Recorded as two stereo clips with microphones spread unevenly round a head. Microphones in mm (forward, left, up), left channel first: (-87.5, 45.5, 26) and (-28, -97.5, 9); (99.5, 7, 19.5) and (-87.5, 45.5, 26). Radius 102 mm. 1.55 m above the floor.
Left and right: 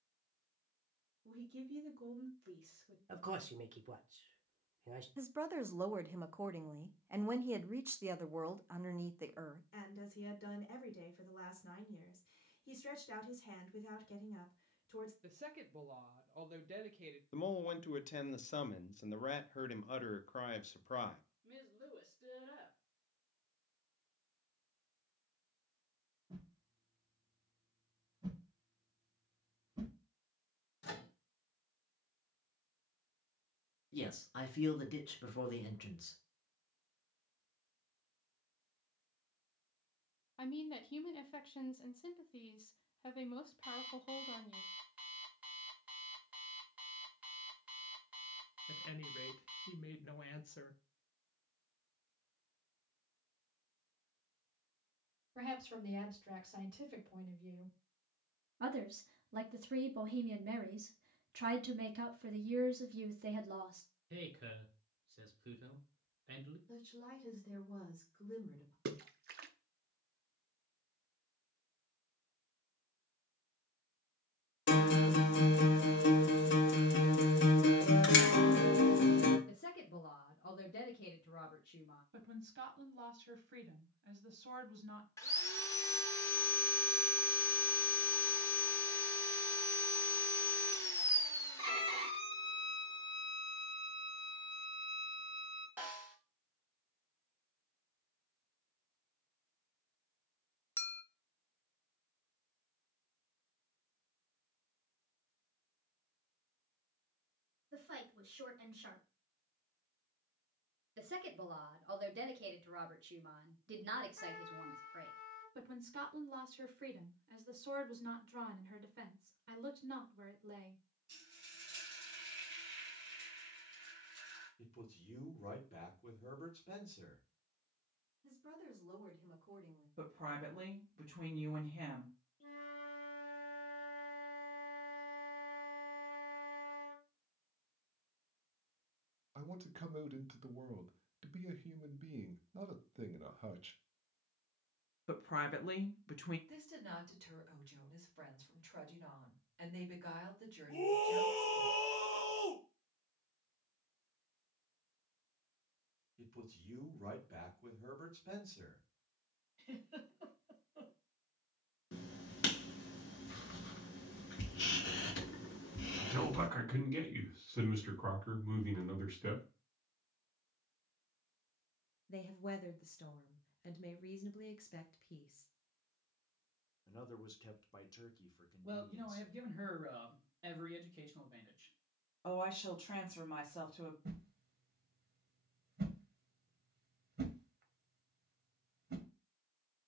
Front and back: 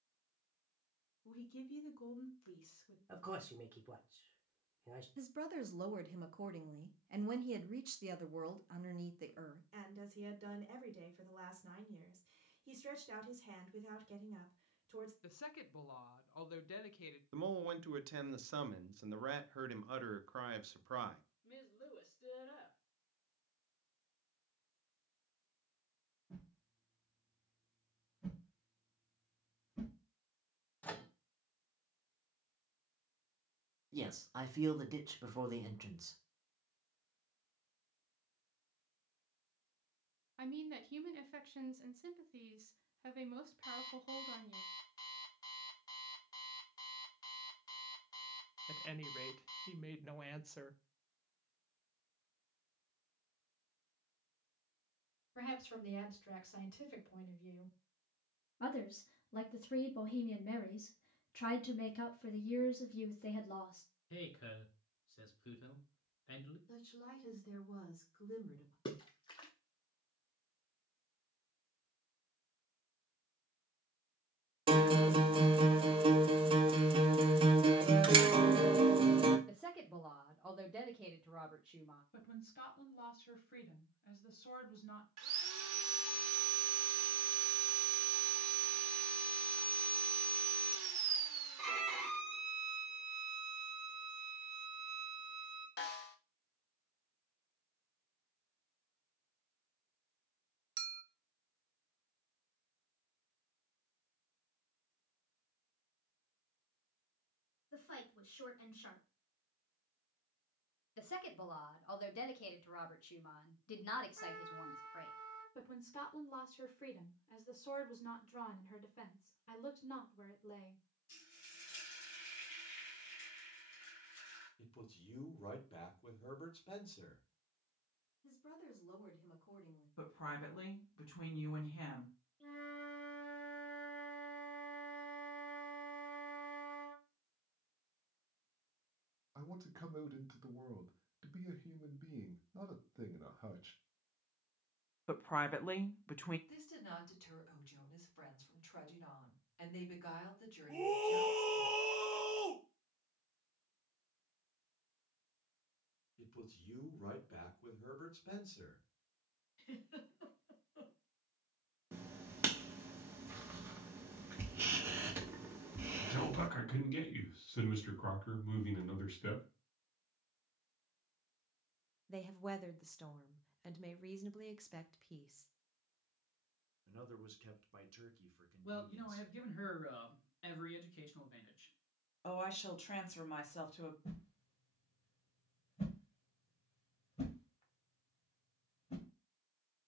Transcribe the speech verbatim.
Will he give you the golden fleece with Of course you may keep watch. I His brothers lowered him accordingly, and when he had reached the other world underneath the earth, And as he had done every day for the last nine years, he stretched out his hand without getting up, towards The second Ballade, although dedicated The Mole went to attend the summons, and the Rat heard him utter a cry of surprise. Miss Lewis stood up. Yes, I feel the ditch before the entrance. I mean that human affections and sympathies have a most powerful hold on you. At any rate, he made no answer. Perhaps from the abstract scientific point of view. Others, like the three Bohemian Marys, tried to make up for the years of youth they had lost. Take her, says Pluto, tenderly. Such light as there was glimmered upon. The second Ballade, although dedicated to Robert Schumann. But when Scotland lost her freedom, as the sword was not The fight was short and sharp. The second Ballade, although dedicated to Robert Schumann, did not excite his warmest praise. But when Scotland lost her freedom, as the sword was not drawn in her defence, I looked not where it lay. It puts you right back with Herbert Spencer. His brothers lowered him accordingly. But privately, between you and him, I want to come out into the world, to be a human being, not a thing in a hutch. But privately, between... This did not deter Ojo and his friends from trudging on, and they beguiled the journey with jealousy. It puts you right back with Herbert Spencer. Tell Buck I couldn't get you, said Mister Crocker, moving another step. They have weathered the storm, and may reasonably expect peace. Another was kept by Turkey for convenience. Well, you know, I have given her uh, every educational advantage. Oh, I shall transfer myself to a...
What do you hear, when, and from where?
1.2 s a woman speaking: 25° right, 1.1 m
3.1 s a man speaking: 110° right, 0.7 m
5.2 s a woman speaking: 145° right, 0.6 m
9.7 s a woman speaking: 110° left, 1.1 m
15.2 s a woman speaking: 10° right, 0.6 m
17.3 s a man speaking: 155° left, 0.6 m
21.4 s a woman speaking: 35° right, 2.5 m
26.3 s a whoosh: 105° right, 1.0 m
30.8 s a microwave: 70° left, 0.7 m
33.9 s a man speaking: 95° left, 0.9 m
40.4 s a woman speaking: 155° left, 0.7 m
43.6 s an alarm clock: 20° left, 0.7 m
48.7 s a woman speaking: 80° left, 0.5 m
55.4 s a woman speaking: 5° left, 2.5 m
58.6 s a woman speaking: 60° right, 0.7 m
64.1 s a man speaking: 35° right, 1.3 m
66.7 s a woman speaking: 35° left, 1.8 m
68.8 s a splash: 80° right, 0.6 m
74.7 s a guitar: 105° left, 0.8 m
79.5 s a woman speaking: 80° left, 0.7 m
82.1 s a woman speaking: 60° right, 1.3 m
85.2 s sawing: 175° right, 0.9 m
91.6 s a violin: 100° right, 1.2 m
95.8 s a snare drum: 15° left, 0.9 m
100.8 s a clink: 175° left, 0.5 m
107.7 s a woman speaking: 30° right, 2.5 m
111.0 s a woman speaking: 30° right, 1.0 m
114.2 s a trumpet: 100° left, 1.6 m
115.5 s a woman speaking: 70° right, 1.0 m
121.1 s frying: 35° right, 2.5 m
124.6 s a man speaking: 50° left, 1.4 m
128.2 s a woman speaking: 25° right, 1.7 m
130.0 s a woman speaking: 10° right, 1.2 m
132.4 s a flute: 75° left, 0.8 m
139.3 s a man speaking: 115° right, 0.9 m
145.1 s a woman speaking: 70° left, 0.5 m
146.5 s a woman speaking: 25° right, 2.5 m
150.7 s a scream: 80° left, 1.4 m
156.2 s a man speaking: 15° right, 2.5 m
159.6 s a giggle: 5° right, 3 m
161.9 s writing: 90° left, 1.0 m
166.0 s a man speaking: 10° left, 3 m
172.1 s a woman speaking: 80° left, 0.5 m
176.9 s a man speaking: 175° left, 0.8 m
178.6 s a man speaking: 5° left, 1.3 m
182.2 s a woman speaking: 45° left, 1.3 m
184.1 s a whoosh: 75° right, 1.0 m